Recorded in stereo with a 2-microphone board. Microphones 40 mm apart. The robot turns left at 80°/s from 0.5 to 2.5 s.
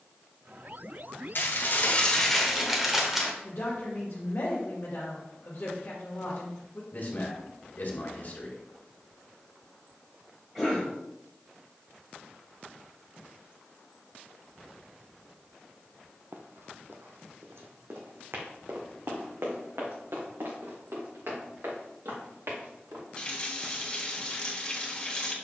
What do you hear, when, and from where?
1.4 s dishes clattering: 85° left, 1.2 m; by 3.3 s 10° right, 1.2 m
3.4 s a woman speaking: 40° left (ahead or behind), 1.6 m
6.9 s a man speaking: 45° left (ahead or behind), 2.0 m
10.6 s a cough: 5° right (ahead or behind), 2.5 m
16.3 s running footsteps: 55° right (ahead or behind), 0.8 m; by 23.0 s 80° right, 4 m
23.2 s a running tap: 20° left (ahead or behind), 1.8 m